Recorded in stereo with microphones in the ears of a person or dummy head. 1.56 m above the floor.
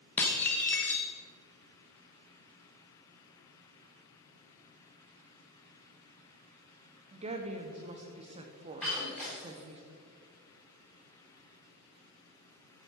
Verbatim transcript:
Guardians must be sent forth.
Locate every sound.
0.2 s dishes clattering: 10° left (ahead or behind), 1.1 m
7.1 s a woman speaking: 35° right (ahead or behind), 1.1 m
8.8 s breaking glass: centre (ahead or behind), 4.5 m